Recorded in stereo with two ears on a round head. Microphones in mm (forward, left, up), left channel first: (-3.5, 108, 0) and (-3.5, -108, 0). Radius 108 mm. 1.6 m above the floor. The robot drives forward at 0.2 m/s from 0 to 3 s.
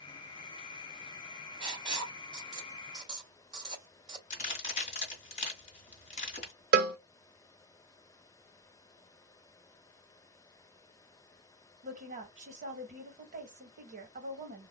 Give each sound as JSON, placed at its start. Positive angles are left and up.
{"t": 1.6, "sound": "writing", "side_deg": -20, "distance_m": 1.4}
{"t": 4.3, "sound": "a crack", "side_deg": 30, "distance_m": 1.7}
{"t": 6.7, "sound": "a cowbell", "side_deg": -40, "distance_m": 0.5}
{"t": 11.8, "sound": "a woman speaking", "side_deg": -35, "distance_m": 1.4}